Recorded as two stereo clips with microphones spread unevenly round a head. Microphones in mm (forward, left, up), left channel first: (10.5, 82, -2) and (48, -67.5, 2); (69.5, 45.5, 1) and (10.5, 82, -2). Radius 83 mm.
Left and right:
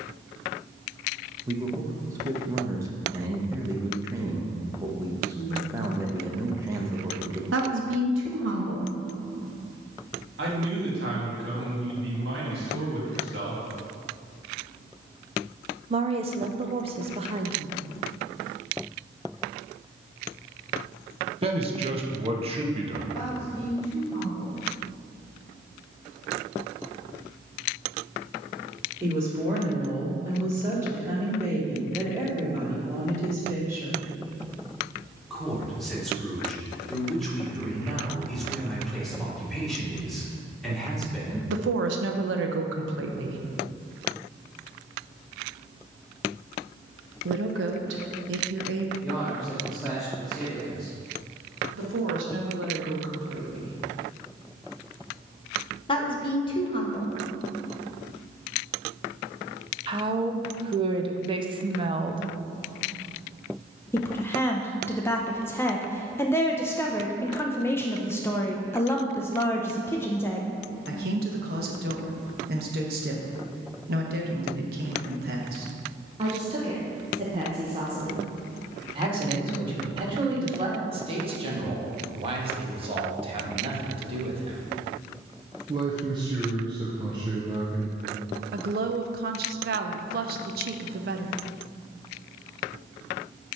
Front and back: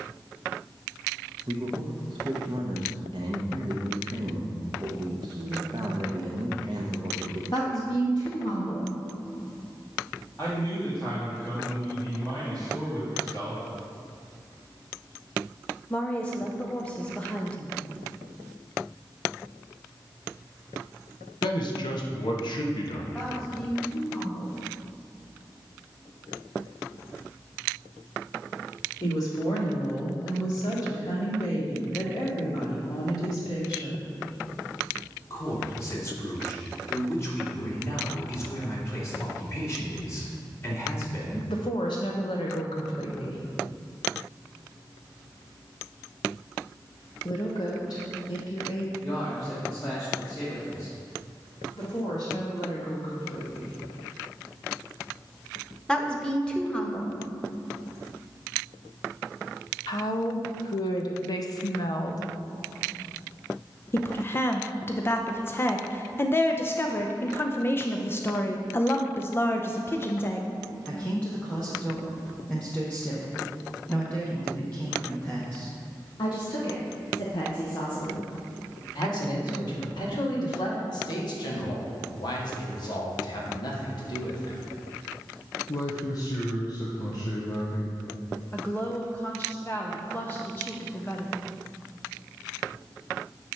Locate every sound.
1.5 s a man speaking: 150° right, 0.9 m
7.5 s a woman speaking: 100° right, 1.2 m
10.4 s a man speaking: 110° right, 2 m
15.9 s a woman speaking: 105° right, 0.6 m
21.4 s a man speaking: 20° right, 1.1 m
23.1 s a woman speaking: 35° left, 2.5 m
29.0 s a woman speaking: 5° right, 3 m
35.3 s a man speaking: 15° left, 2.5 m
41.5 s a woman speaking: 80° right, 0.8 m
47.2 s a woman speaking: 85° right, 0.8 m
49.0 s a man speaking: 15° left, 2.5 m
51.8 s a woman speaking: 100° right, 1.4 m
55.9 s a woman speaking: 45° left, 1.4 m
59.9 s a woman speaking: 20° right, 0.7 m
63.9 s a woman speaking: 30° left, 0.5 m
70.9 s a man speaking: 115° right, 1.1 m
76.2 s a woman speaking: 20° right, 1.3 m
79.0 s a man speaking: 20° right, 2 m
80.9 s a man speaking: 25° right, 1.6 m
85.7 s a man speaking: 15° right, 1.0 m
88.5 s a woman speaking: 110° right, 0.6 m